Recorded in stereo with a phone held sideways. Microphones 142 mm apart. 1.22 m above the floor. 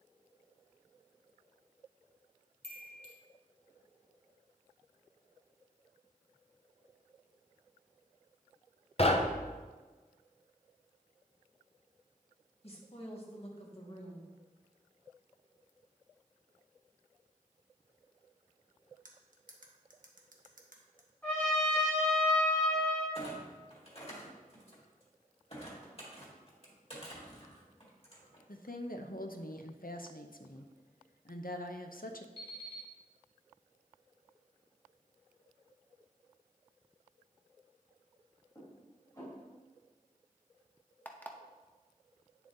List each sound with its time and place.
2.6 s a chime: 55° right (ahead or behind), 2 m
9.0 s knocking: 45° left (ahead or behind), 0.6 m
12.6 s a woman speaking: 45° left (ahead or behind), 1.6 m
19.1 s cutlery clinking: 70° right (ahead or behind), 1.0 m
21.2 s a trumpet: 10° left (ahead or behind), 3.5 m
23.1 s a clunk: 45° left (ahead or behind), 1.7 m
28.5 s a woman speaking: 80° left, 0.6 m
32.4 s an alarm clock: 30° right (ahead or behind), 1.2 m
38.5 s dishes clattering: 25° left (ahead or behind), 3.5 m
41.0 s an alarm clock: 10° left (ahead or behind), 0.6 m